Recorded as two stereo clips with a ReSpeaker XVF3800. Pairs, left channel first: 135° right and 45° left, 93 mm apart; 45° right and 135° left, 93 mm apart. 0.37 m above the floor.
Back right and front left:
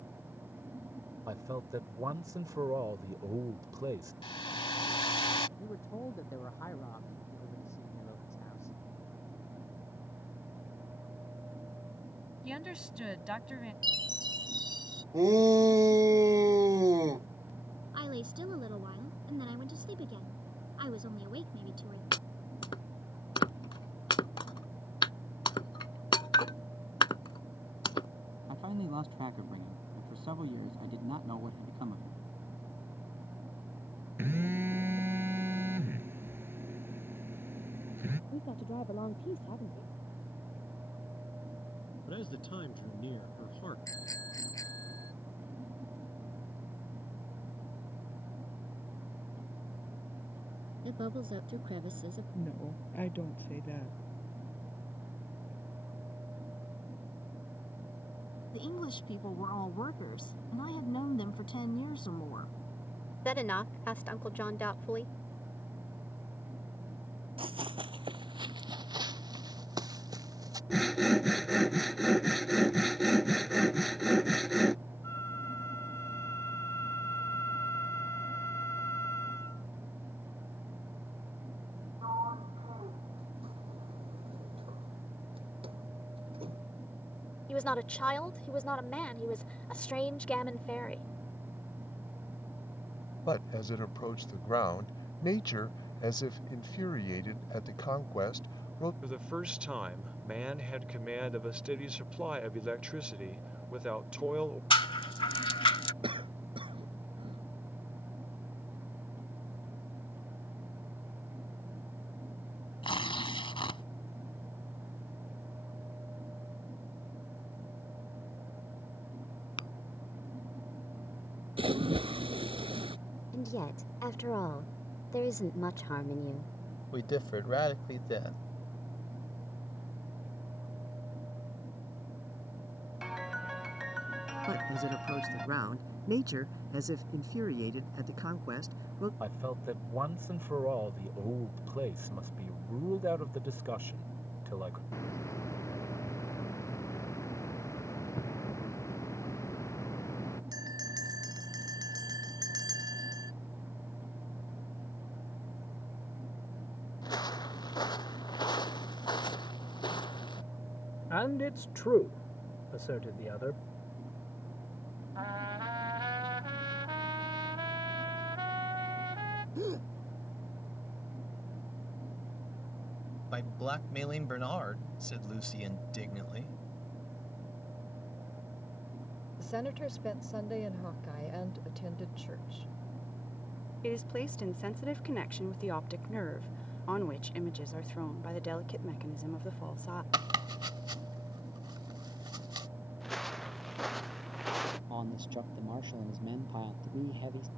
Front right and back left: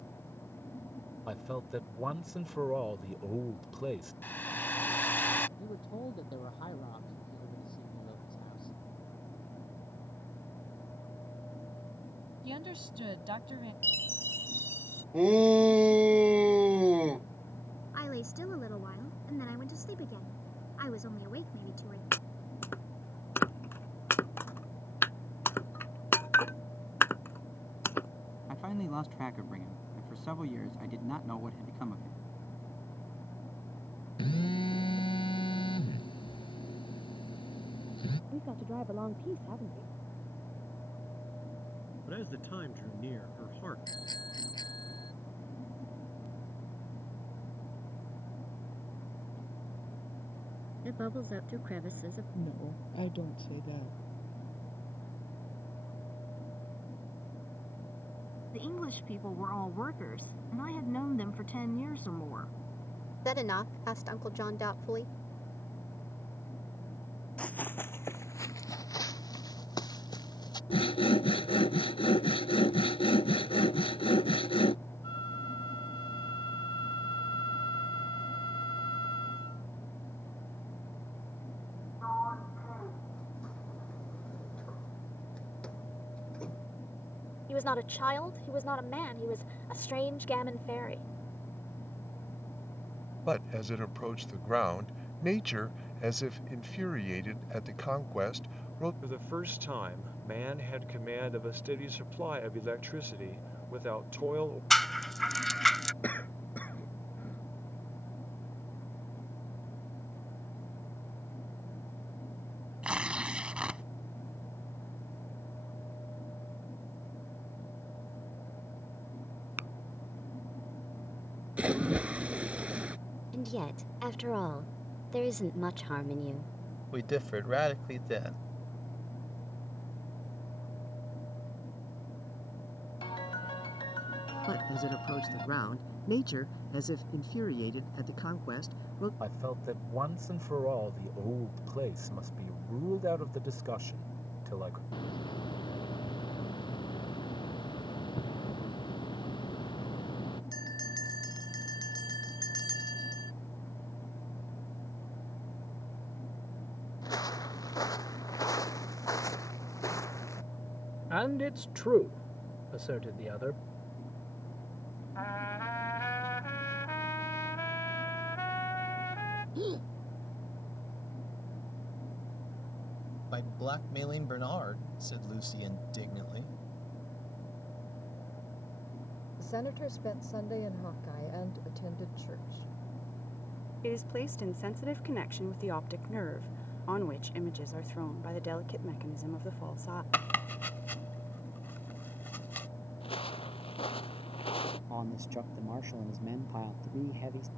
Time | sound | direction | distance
1.3 | a man speaking | 50° left | ?
4.2 | a hair dryer | 110° right | ?
5.6 | a man speaking | 75° right | ?
12.4 | a woman speaking | 125° left | ?
13.8 | a chime | 15° left | ?
15.1 | a shout | 65° left | ?
17.9 | a woman speaking | 15° left | ?
22.1 | chopping | 110° right | ?
28.5 | a man speaking | 50° left | ?
34.2 | a phone buzzing | 20° right | ?
38.3 | a woman speaking | 150° right | ?
42.1 | a man speaking | 110° right | ?
43.9 | a bicycle bell | 85° right | ?
50.8 | a woman speaking | 65° left | ?
52.3 | a woman speaking | 65° right | ?
58.5 | a woman speaking | 115° right | ?
63.2 | a woman speaking | 75° right | ?
67.4 | running footsteps | 35° left | ?
70.7 | sawing | 45° right | ?
75.0 | a flute | 75° right | ?
82.0 | a sliding door | 35° left | ?
87.5 | a woman speaking | 75° right | ?
93.3 | a man speaking | 135° right | ?
99.0 | a man speaking | 105° left | ?
104.7 | a rattle | 130° right | ?
106.0 | a cough | 25° left | ?
112.8 | tearing paper | 145° right | ?
119.6 | tapping | 160° right | ?
121.6 | a splash | 60° left | ?
123.3 | a woman speaking | 130° right | ?
126.9 | a man speaking | 140° right | ?
133.0 | a piano | 40° right | ?
134.5 | a man speaking | 5° right | ?
139.2 | a man speaking | 95° left | ?
144.9 | a hiss | 80° right | ?
150.5 | a bell | straight ahead | ?
157.0 | footsteps | 90° right | ?
161.1 | a man speaking | 155° right | ?
165.2 | a trumpet | 10° left | ?
169.6 | a gasp | 105° left | ?
173.3 | a man speaking | 55° right | ?
179.4 | a woman speaking | 40° right | ?
183.8 | a woman speaking | 75° right | ?
190.1 | chopping | 20° left | ?
193.0 | footsteps | 45° right | ?
194.9 | a man speaking | 80° left | ?